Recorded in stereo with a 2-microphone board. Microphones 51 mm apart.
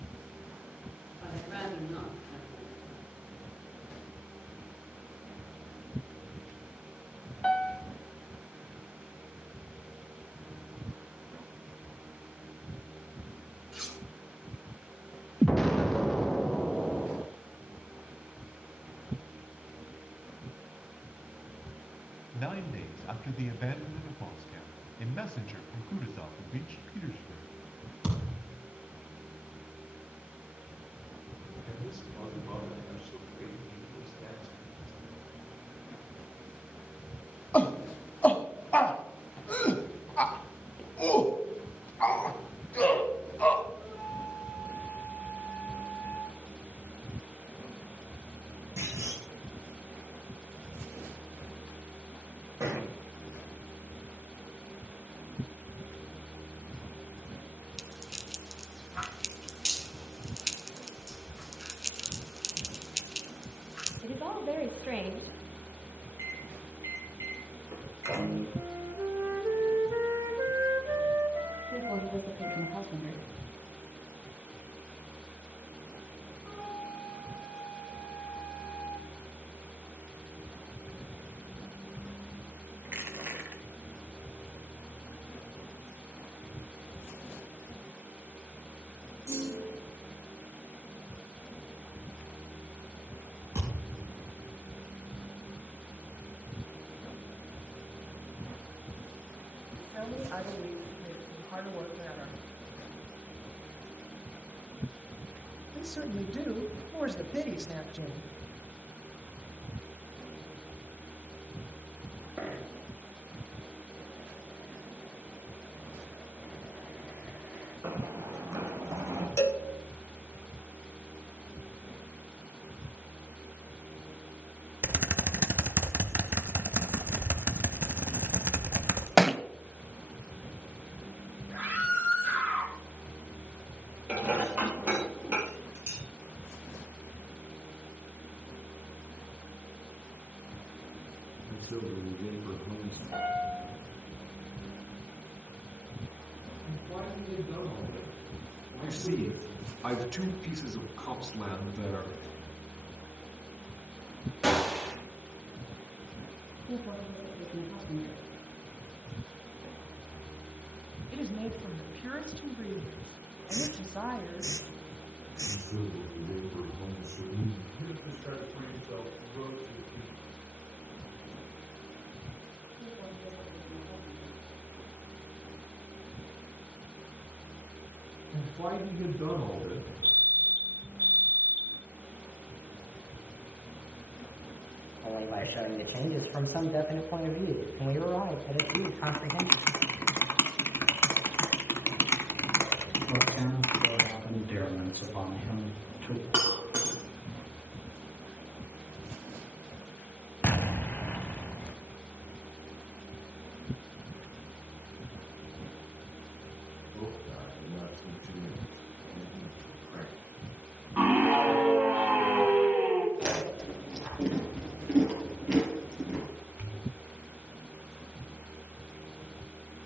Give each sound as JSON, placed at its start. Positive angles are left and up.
{"t": 1.2, "sound": "a woman speaking", "side_deg": 0, "distance_m": 6.5}
{"t": 7.4, "sound": "a piano", "side_deg": 15, "distance_m": 0.6}
{"t": 13.7, "sound": "cutlery clinking", "side_deg": -10, "distance_m": 2.5}
{"t": 15.4, "sound": "an explosion", "side_deg": 5, "distance_m": 1.3}
{"t": 22.3, "sound": "a man speaking", "side_deg": 20, "distance_m": 1.2}
{"t": 28.0, "sound": "a thud", "side_deg": -30, "distance_m": 4.0}
{"t": 31.6, "sound": "a man speaking", "side_deg": -10, "distance_m": 7.0}
{"t": 37.5, "sound": "a shout", "side_deg": 30, "distance_m": 1.4}
{"t": 43.8, "sound": "a flute", "side_deg": -15, "distance_m": 4.5}
{"t": 48.8, "sound": "a clunk", "side_deg": -65, "distance_m": 5.5}
{"t": 52.6, "sound": "a thud", "side_deg": -85, "distance_m": 7.5}
{"t": 57.8, "sound": "a rattle", "side_deg": -5, "distance_m": 0.9}
{"t": 64.0, "sound": "a woman speaking", "side_deg": -25, "distance_m": 1.1}
{"t": 66.2, "sound": "a microwave", "side_deg": -70, "distance_m": 2.5}
{"t": 68.6, "sound": "a flute", "side_deg": -80, "distance_m": 0.9}
{"t": 71.7, "sound": "a woman speaking", "side_deg": -30, "distance_m": 2.0}
{"t": 76.4, "sound": "a flute", "side_deg": 0, "distance_m": 2.0}
{"t": 82.8, "sound": "crushing", "side_deg": -40, "distance_m": 1.6}
{"t": 89.3, "sound": "a clunk", "side_deg": -50, "distance_m": 1.7}
{"t": 93.5, "sound": "a thud", "side_deg": -80, "distance_m": 8.0}
{"t": 99.7, "sound": "a woman speaking", "side_deg": -30, "distance_m": 1.7}
{"t": 105.7, "sound": "a man speaking", "side_deg": -10, "distance_m": 1.1}
{"t": 112.4, "sound": "a dropped coin", "side_deg": -30, "distance_m": 4.5}
{"t": 117.8, "sound": "running footsteps", "side_deg": -50, "distance_m": 1.3}
{"t": 119.4, "sound": "a cowbell", "side_deg": 60, "distance_m": 1.4}
{"t": 124.8, "sound": "typing on a keyboard", "side_deg": -35, "distance_m": 0.7}
{"t": 129.2, "sound": "a thud", "side_deg": 0, "distance_m": 0.5}
{"t": 131.5, "sound": "a scream", "side_deg": -30, "distance_m": 5.5}
{"t": 134.1, "sound": "dishes clattering", "side_deg": -30, "distance_m": 5.0}
{"t": 135.4, "sound": "dishes clattering", "side_deg": -50, "distance_m": 5.0}
{"t": 141.5, "sound": "a man speaking", "side_deg": -25, "distance_m": 2.0}
{"t": 143.1, "sound": "a piano", "side_deg": -60, "distance_m": 4.0}
{"t": 146.6, "sound": "a man speaking", "side_deg": -35, "distance_m": 5.0}
{"t": 148.8, "sound": "a man speaking", "side_deg": 10, "distance_m": 3.0}
{"t": 154.4, "sound": "a gunshot", "side_deg": -10, "distance_m": 3.5}
{"t": 156.7, "sound": "a woman speaking", "side_deg": 5, "distance_m": 2.0}
{"t": 161.1, "sound": "a woman speaking", "side_deg": -20, "distance_m": 1.2}
{"t": 163.5, "sound": "a hiss", "side_deg": 75, "distance_m": 1.2}
{"t": 165.5, "sound": "a man speaking", "side_deg": -75, "distance_m": 7.5}
{"t": 167.7, "sound": "a man speaking", "side_deg": -75, "distance_m": 7.0}
{"t": 172.8, "sound": "a woman speaking", "side_deg": -75, "distance_m": 5.5}
{"t": 178.3, "sound": "a man speaking", "side_deg": -60, "distance_m": 2.0}
{"t": 180.0, "sound": "a fire alarm", "side_deg": -65, "distance_m": 6.5}
{"t": 185.0, "sound": "a man speaking", "side_deg": 40, "distance_m": 1.8}
{"t": 188.6, "sound": "writing", "side_deg": 50, "distance_m": 0.8}
{"t": 193.1, "sound": "a man speaking", "side_deg": -25, "distance_m": 4.5}
{"t": 196.3, "sound": "breaking glass", "side_deg": -45, "distance_m": 4.5}
{"t": 200.4, "sound": "an explosion", "side_deg": 35, "distance_m": 0.6}
{"t": 206.9, "sound": "a man speaking", "side_deg": -55, "distance_m": 5.0}
{"t": 211.0, "sound": "a scream", "side_deg": -30, "distance_m": 2.0}
{"t": 213.2, "sound": "chewing", "side_deg": -25, "distance_m": 3.5}
{"t": 216.6, "sound": "a pop", "side_deg": -35, "distance_m": 1.9}